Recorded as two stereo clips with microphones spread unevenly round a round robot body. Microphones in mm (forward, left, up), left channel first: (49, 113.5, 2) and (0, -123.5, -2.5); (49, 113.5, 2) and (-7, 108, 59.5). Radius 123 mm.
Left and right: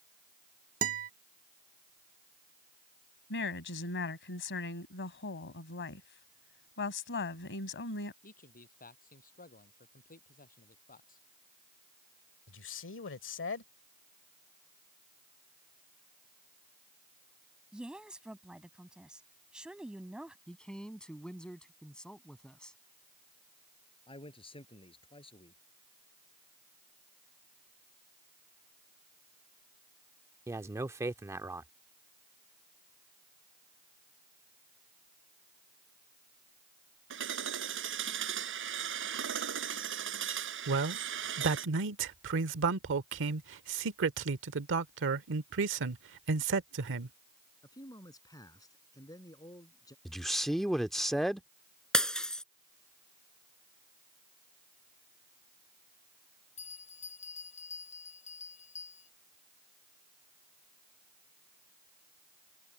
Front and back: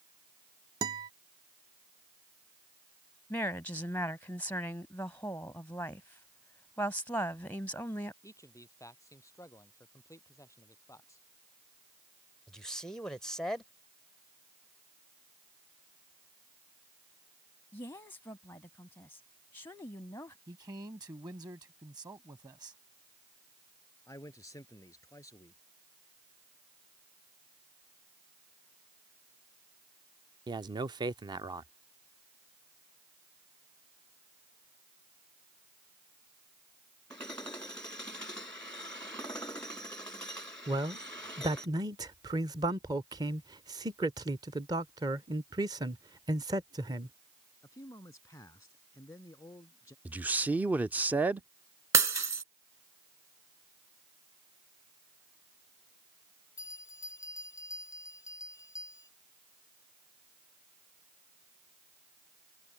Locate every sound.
0.8 s a guitar: 110° right
3.3 s a woman speaking: 40° left
8.2 s a man speaking: 25° left
12.5 s a man speaking: 50° left
17.7 s a woman speaking: 15° right
20.5 s a man speaking: 165° left
24.1 s a man speaking: 10° left
30.5 s a man speaking: 150° right
37.1 s hammering: 65° right
40.7 s a man speaking: 105° right
47.6 s a man speaking: 5° left
50.0 s a man speaking: 10° right
51.9 s breaking glass: 165° left
56.6 s a bell: 15° left